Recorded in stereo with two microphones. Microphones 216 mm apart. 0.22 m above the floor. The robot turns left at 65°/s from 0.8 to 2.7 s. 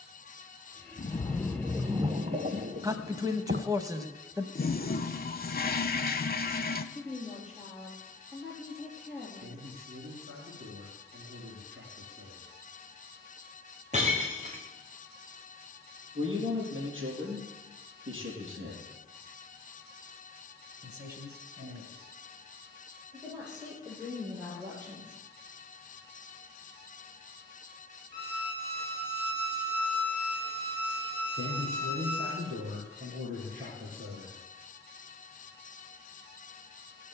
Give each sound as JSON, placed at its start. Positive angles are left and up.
{"t": 1.0, "sound": "a splash", "azimuth_deg": 40, "distance_m": 0.9}
{"t": 2.8, "sound": "a man speaking", "side_deg": -15, "distance_m": 0.9}
{"t": 4.5, "sound": "a toilet flushing", "side_deg": 45, "distance_m": 0.7}
{"t": 7.0, "sound": "a woman speaking", "side_deg": -5, "distance_m": 5.0}
{"t": 9.4, "sound": "a man speaking", "side_deg": -60, "distance_m": 3.0}
{"t": 13.9, "sound": "breaking glass", "side_deg": -30, "distance_m": 2.5}
{"t": 16.1, "sound": "a man speaking", "side_deg": -65, "distance_m": 5.0}
{"t": 20.8, "sound": "a man speaking", "side_deg": -50, "distance_m": 2.5}
{"t": 23.1, "sound": "a woman speaking", "side_deg": -20, "distance_m": 7.5}
{"t": 28.1, "sound": "a violin", "side_deg": -60, "distance_m": 2.5}
{"t": 31.4, "sound": "a man speaking", "side_deg": -45, "distance_m": 5.0}